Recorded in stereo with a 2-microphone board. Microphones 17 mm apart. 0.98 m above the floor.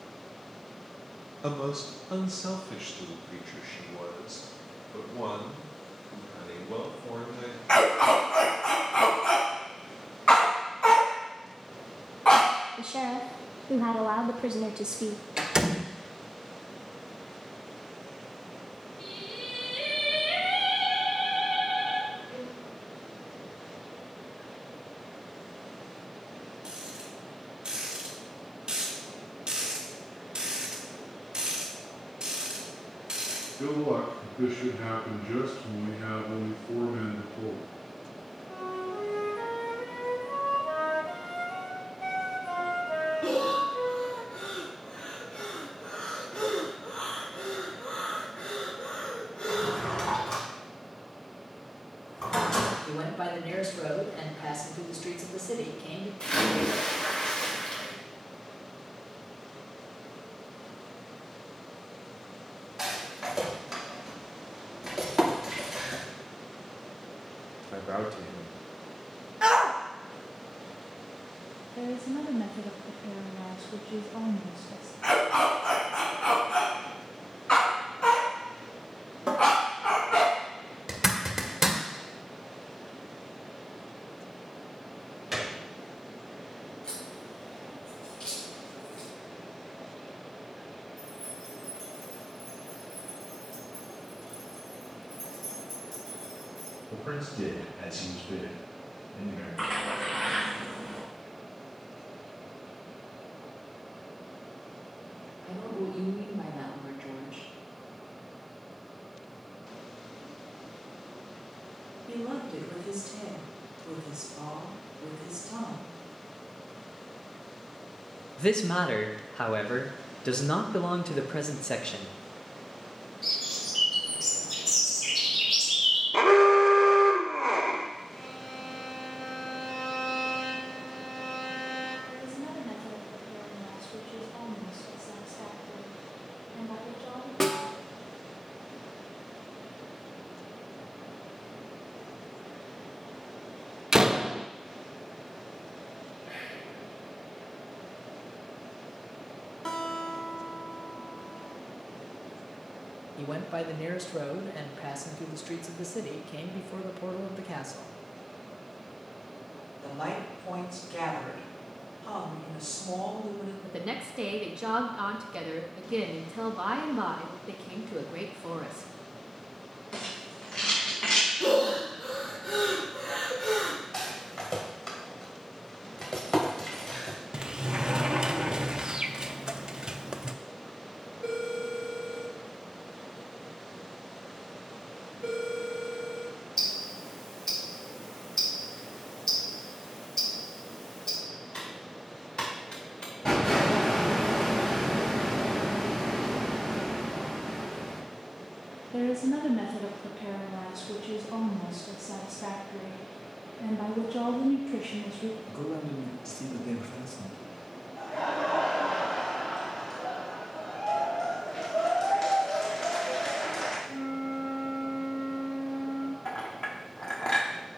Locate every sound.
1.4 s a man speaking: 30° right (ahead or behind), 0.7 m; by 7.6 s 35° left (ahead or behind), 4 m
7.7 s a dog barking: 65° left (ahead or behind), 4 m
12.8 s a woman speaking: 60° right (ahead or behind), 0.6 m
15.4 s a door slam: 50° right (ahead or behind), 1.3 m
19.0 s singing: 15° left (ahead or behind), 4 m
22.3 s a violin: 5° left (ahead or behind), 3.5 m
26.6 s a rattle: 50° right (ahead or behind), 2.5 m
33.6 s a man speaking: 55° left (ahead or behind), 3 m
38.5 s a flute: 20° left (ahead or behind), 3 m
43.2 s breathing: 80° left, 1.5 m
49.5 s a drawer: 45° left (ahead or behind), 3 m
52.9 s a man speaking: 35° left (ahead or behind), 2.5 m
56.2 s a splash: 85° left, 2 m
62.8 s a rattle: 10° right (ahead or behind), 2.5 m
67.7 s a man speaking: 25° right (ahead or behind), 0.9 m
69.4 s a shout: 60° right (ahead or behind), 0.8 m
71.8 s a woman speaking: 25° left (ahead or behind), 0.7 m
75.0 s a dog barking: 75° left (ahead or behind), 5 m
79.3 s a cupboard door: 50° right (ahead or behind), 1.3 m
80.9 s a zipper: 25° right (ahead or behind), 1.5 m
85.3 s a gunshot: 10° right (ahead or behind), 1.0 m
86.8 s a crack: 75° left (ahead or behind), 5.5 m
91.0 s keys jangling: 5° left (ahead or behind), 5 m
96.9 s a man speaking: 30° left (ahead or behind), 3.5 m
99.6 s a splash: 20° left (ahead or behind), 4 m
105.4 s a woman speaking: 30° right (ahead or behind), 3.5 m
112.1 s a woman speaking: 30° right (ahead or behind), 3 m
118.4 s a man speaking: 55° left (ahead or behind), 0.8 m
123.2 s a bird: 10° left (ahead or behind), 5 m
126.1 s an alarm: 5° right (ahead or behind), 0.9 m
128.1 s a violin: 45° left (ahead or behind), 2 m
132.1 s a woman speaking: 60° left (ahead or behind), 5.5 m
137.4 s a snare drum: 10° left (ahead or behind), 0.7 m
143.9 s a door slam: 30° right (ahead or behind), 0.5 m
146.2 s whispering: 35° left (ahead or behind), 2.5 m
149.7 s a guitar: 45° left (ahead or behind), 1.2 m
153.2 s a man speaking: centre (ahead or behind), 1.1 m
159.8 s a woman speaking: 35° left (ahead or behind), 4 m
163.6 s a woman speaking: 55° right (ahead or behind), 1.1 m
169.9 s a rattle: 70° left (ahead or behind), 4 m
171.4 s breathing: 30° left (ahead or behind), 4 m
173.9 s a rattle: 40° left (ahead or behind), 1.8 m
177.3 s a sliding door: 50° right (ahead or behind), 0.5 m
181.2 s a phone ringing: 60° right (ahead or behind), 1.4 m
186.6 s ticking: 35° left (ahead or behind), 2.5 m
191.5 s typing on a keyboard: 70° left (ahead or behind), 2 m
193.2 s an explosion: 50° left (ahead or behind), 5.5 m
198.9 s a woman speaking: 10° right (ahead or behind), 1.2 m
205.5 s a man speaking: 35° left (ahead or behind), 1.9 m
208.0 s laughter: 35° left (ahead or behind), 1.8 m
213.9 s a flute: 55° right (ahead or behind), 1.9 m
216.2 s a clink: 50° left (ahead or behind), 1.6 m